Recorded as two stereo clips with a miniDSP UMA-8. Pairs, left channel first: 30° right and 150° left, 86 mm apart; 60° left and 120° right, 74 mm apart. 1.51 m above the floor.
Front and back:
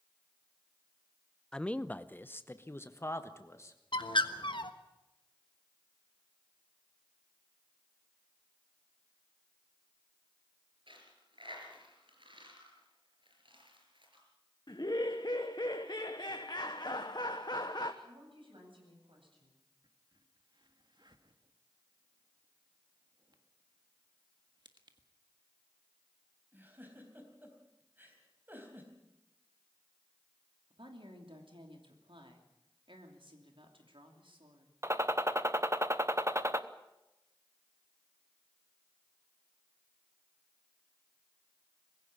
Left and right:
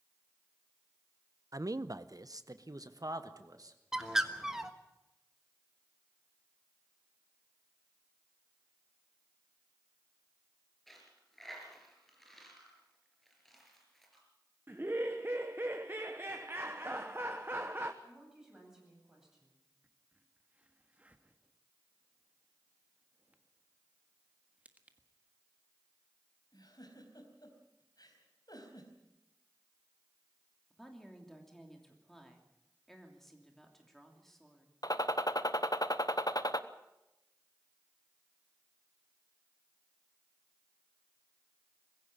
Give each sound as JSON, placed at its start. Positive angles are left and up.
{"t": 1.5, "sound": "a man speaking", "azimuth_deg": -110, "distance_m": 0.6}
{"t": 3.9, "sound": "a bird", "azimuth_deg": -40, "distance_m": 1.3}
{"t": 10.9, "sound": "a dropped coin", "azimuth_deg": 145, "distance_m": 4.5}
{"t": 14.7, "sound": "laughter", "azimuth_deg": -60, "distance_m": 1.2}
{"t": 18.0, "sound": "a woman speaking", "azimuth_deg": 155, "distance_m": 8.5}
{"t": 19.8, "sound": "a crack", "azimuth_deg": 170, "distance_m": 1.5}
{"t": 26.5, "sound": "a giggle", "azimuth_deg": 85, "distance_m": 4.0}
{"t": 30.7, "sound": "a woman speaking", "azimuth_deg": 145, "distance_m": 3.0}
{"t": 34.8, "sound": "a gunshot", "azimuth_deg": 95, "distance_m": 0.9}